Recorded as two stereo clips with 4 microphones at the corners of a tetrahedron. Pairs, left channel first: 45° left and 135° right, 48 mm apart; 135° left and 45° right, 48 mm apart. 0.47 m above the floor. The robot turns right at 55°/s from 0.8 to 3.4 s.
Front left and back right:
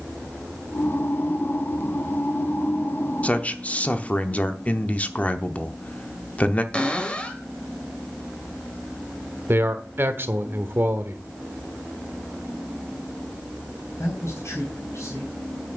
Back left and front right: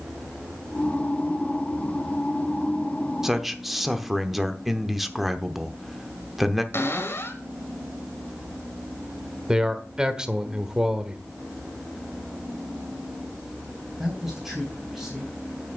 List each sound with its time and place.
3.2 s a man speaking: 30° left, 0.9 m; by 6.6 s 40° left, 0.9 m
6.7 s a cupboard door: 110° left, 1.6 m
9.5 s a man speaking: 115° right, 1.3 m
14.0 s a man speaking: 40° left, 4 m